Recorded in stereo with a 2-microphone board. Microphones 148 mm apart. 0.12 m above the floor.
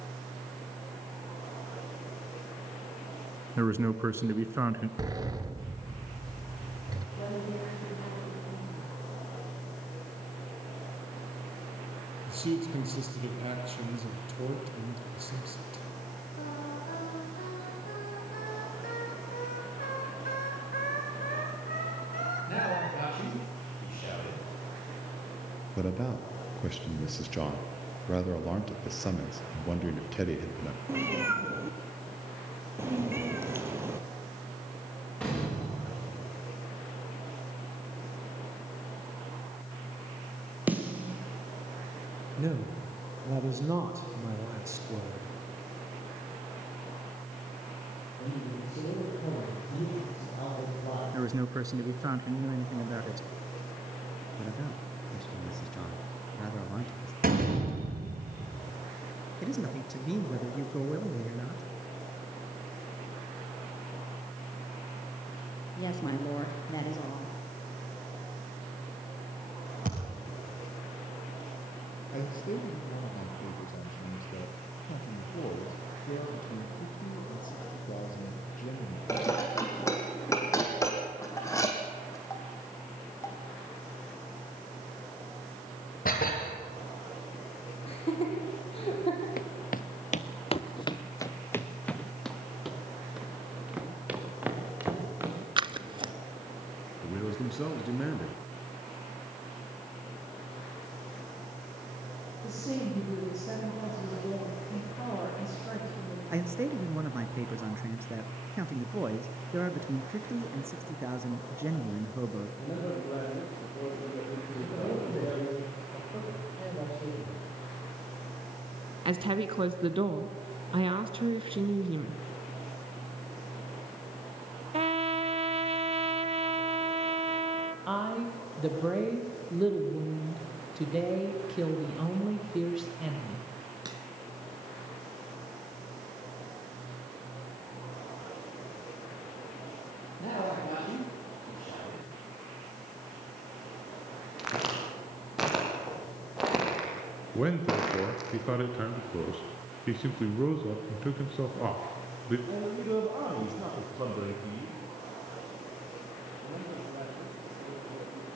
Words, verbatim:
There was no person to be found who... The suits consisted of actions of tort and substitute. Now I've got you, he shouted. What about? Questioned Missus John, rather alarmed at the summons and wondering if Teddy had been up. No, that is not my last word. There was no person to be found who knew anything about it. What about? Questioned Missus John, rather alarmed at this. It is nothing to me whether you go willingly or not. Yes, my lord, that is all. I stated in one of my papers on Tuesday, counting the boys, there are between fifty and sixty thousand genuine. The widows themselves demanded. The same who ruled the seven houses of war in power and strength. I have stated in one of my papers on tramps that, counting the boys, there are between fifty and sixty thousand genuine hobos. The number of graduates before the As Tabby closed the door, I asked her if she knew him. I, the brave little wound, today kill the only fierce enemy. Now I've got you, he shouted. When, therefore, he thought it time to close, he simply rose up and took himself off. The leader of armies, not a plundering thief.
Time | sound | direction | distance
3.6 | a man speaking | 20° right (ahead or behind) | 1.1 m
5.0 | a sliding door | 25° right (ahead or behind) | 1.1 m
7.2 | a woman speaking | 60° left (ahead or behind) | 9 m
12.3 | a man speaking | 40° right (ahead or behind) | 3 m
16.4 | singing | 75° left (ahead or behind) | 4.5 m
22.5 | a man speaking | 75° left (ahead or behind) | 8.5 m
25.8 | a man speaking | centre (ahead or behind) | 2.5 m
30.9 | a cat meowing | 15° right (ahead or behind) | 1.8 m
35.2 | a door slam | 10° left (ahead or behind) | 9.5 m
40.7 | a snare drum | 10° right (ahead or behind) | 2.5 m
42.4 | a man speaking | 20° right (ahead or behind) | 3 m
48.2 | a man speaking | 50° left (ahead or behind) | 7.5 m
51.1 | a man speaking | 25° right (ahead or behind) | 1.1 m
54.4 | a man speaking | 5° left (ahead or behind) | 1.8 m
57.2 | a door slam | 75° right (ahead or behind) | 6 m
59.4 | a man speaking | centre (ahead or behind) | 2 m
65.8 | a woman speaking | 25° left (ahead or behind) | 2.5 m
69.8 | a thud | 65° right (ahead or behind) | 7 m
72.1 | a man speaking | 60° left (ahead or behind) | 3.5 m
79.1 | dishes clattering | 20° left (ahead or behind) | 3 m
86.0 | dishes clattering | 75° left (ahead or behind) | 3.5 m
87.9 | laughter | 40° left (ahead or behind) | 5 m
89.4 | footsteps | 80° left | 1.2 m
95.6 | scissors | 35° right (ahead or behind) | 0.7 m
97.0 | a man speaking | centre (ahead or behind) | 1.7 m
102.4 | a woman speaking | 20° left (ahead or behind) | 8 m
106.3 | a man speaking | 15° right (ahead or behind) | 1.5 m
112.6 | a man speaking | 30° left (ahead or behind) | 5.5 m
114.5 | a man speaking | centre (ahead or behind) | 10 m
119.0 | a woman speaking | 35° right (ahead or behind) | 1.4 m
124.7 | a trumpet | 40° right (ahead or behind) | 0.8 m
127.9 | a woman speaking | 5° right (ahead or behind) | 4 m
133.8 | a crack | 30° right (ahead or behind) | 2 m
140.2 | a man speaking | 65° left (ahead or behind) | 5 m
144.4 | a crack | 5° right (ahead or behind) | 5 m
147.3 | a man speaking | 5° right (ahead or behind) | 1.8 m
152.5 | a man speaking | 30° right (ahead or behind) | 5 m
156.4 | a man speaking | 60° right (ahead or behind) | 7.5 m